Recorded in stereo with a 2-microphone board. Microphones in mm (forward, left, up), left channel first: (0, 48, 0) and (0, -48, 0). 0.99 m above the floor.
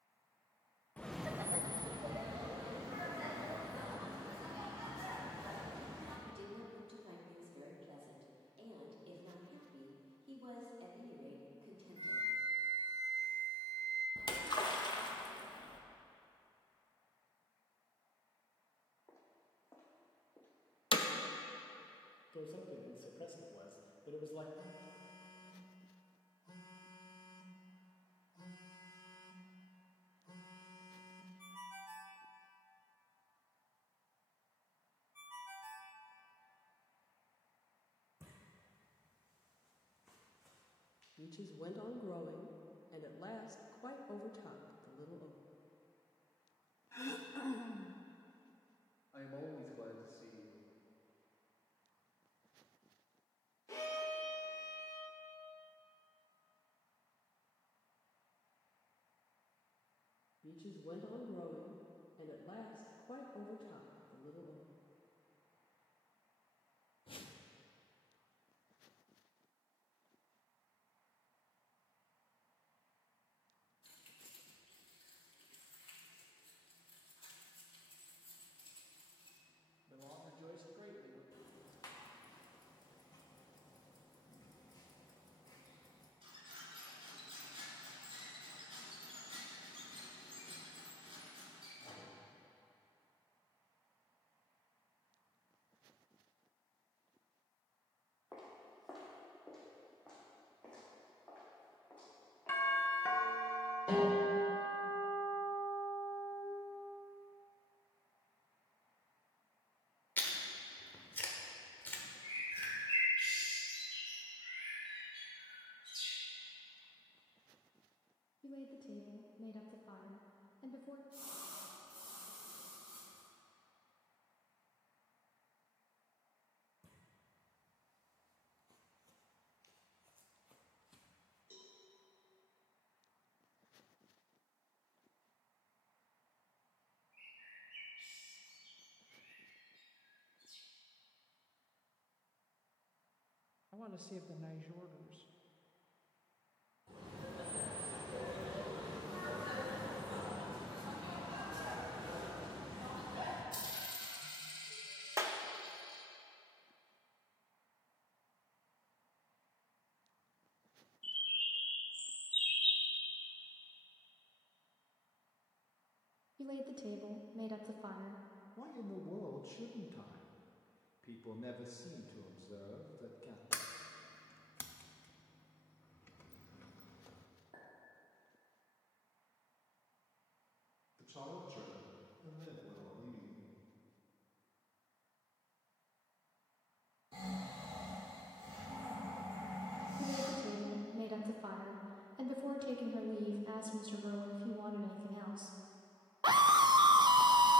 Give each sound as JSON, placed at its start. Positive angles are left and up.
{"t": 1.0, "sound": "laughter", "side_deg": 15, "distance_m": 0.6}
{"t": 6.2, "sound": "a woman speaking", "side_deg": -75, "distance_m": 2.0}
{"t": 12.0, "sound": "a flute", "side_deg": 55, "distance_m": 1.2}
{"t": 14.2, "sound": "a splash", "side_deg": 50, "distance_m": 0.9}
{"t": 19.1, "sound": "footsteps", "side_deg": 30, "distance_m": 2.5}
{"t": 20.9, "sound": "hammering", "side_deg": 65, "distance_m": 0.7}
{"t": 22.3, "sound": "a man speaking", "side_deg": 65, "distance_m": 1.4}
{"t": 24.6, "sound": "a phone buzzing", "side_deg": 45, "distance_m": 0.9}
{"t": 31.4, "sound": "a ringtone", "side_deg": -25, "distance_m": 1.1}
{"t": 38.2, "sound": "footsteps", "side_deg": -30, "distance_m": 2.5}
{"t": 41.2, "sound": "a woman speaking", "side_deg": 40, "distance_m": 0.9}
{"t": 46.9, "sound": "throat clearing", "side_deg": 30, "distance_m": 0.7}
{"t": 49.1, "sound": "a man speaking", "side_deg": 30, "distance_m": 1.8}
{"t": 53.7, "sound": "a violin", "side_deg": 35, "distance_m": 1.3}
{"t": 60.4, "sound": "a woman speaking", "side_deg": 60, "distance_m": 0.8}
{"t": 67.1, "sound": "a whoosh", "side_deg": 70, "distance_m": 0.6}
{"t": 73.8, "sound": "keys jangling", "side_deg": 75, "distance_m": 1.6}
{"t": 79.9, "sound": "a man speaking", "side_deg": -60, "distance_m": 1.5}
{"t": 81.3, "sound": "ticking", "side_deg": 40, "distance_m": 1.4}
{"t": 86.2, "sound": "a squeak", "side_deg": -75, "distance_m": 2.5}
{"t": 91.8, "sound": "a microwave", "side_deg": 55, "distance_m": 1.8}
{"t": 98.3, "sound": "footsteps", "side_deg": -5, "distance_m": 2.5}
{"t": 102.5, "sound": "a doorbell", "side_deg": 25, "distance_m": 1.0}
{"t": 103.9, "sound": "a guitar", "side_deg": -15, "distance_m": 3.5}
{"t": 110.2, "sound": "chewing", "side_deg": 20, "distance_m": 1.2}
{"t": 112.2, "sound": "a bird", "side_deg": -65, "distance_m": 3.5}
{"t": 118.4, "sound": "a woman speaking", "side_deg": 55, "distance_m": 0.8}
{"t": 121.1, "sound": "a splash", "side_deg": -15, "distance_m": 3.5}
{"t": 126.8, "sound": "footsteps", "side_deg": -35, "distance_m": 3.0}
{"t": 131.5, "sound": "a cowbell", "side_deg": -25, "distance_m": 1.8}
{"t": 137.1, "sound": "a bird", "side_deg": -15, "distance_m": 2.5}
{"t": 143.7, "sound": "a woman speaking", "side_deg": -10, "distance_m": 0.7}
{"t": 146.9, "sound": "laughter", "side_deg": -65, "distance_m": 2.5}
{"t": 153.5, "sound": "a dropped coin", "side_deg": 50, "distance_m": 1.5}
{"t": 155.2, "sound": "a clap", "side_deg": -30, "distance_m": 0.7}
{"t": 161.0, "sound": "a bird", "side_deg": 10, "distance_m": 0.9}
{"t": 166.4, "sound": "a woman speaking", "side_deg": -50, "distance_m": 0.8}
{"t": 168.6, "sound": "a man speaking", "side_deg": 30, "distance_m": 0.8}
{"t": 173.5, "sound": "a sliding door", "side_deg": 25, "distance_m": 0.6}
{"t": 177.5, "sound": "a clink", "side_deg": -70, "distance_m": 1.7}
{"t": 181.0, "sound": "a man speaking", "side_deg": -30, "distance_m": 3.0}
{"t": 187.1, "sound": "snoring", "side_deg": -65, "distance_m": 3.0}
{"t": 190.0, "sound": "a woman speaking", "side_deg": -55, "distance_m": 1.2}
{"t": 196.2, "sound": "a scream", "side_deg": -50, "distance_m": 0.6}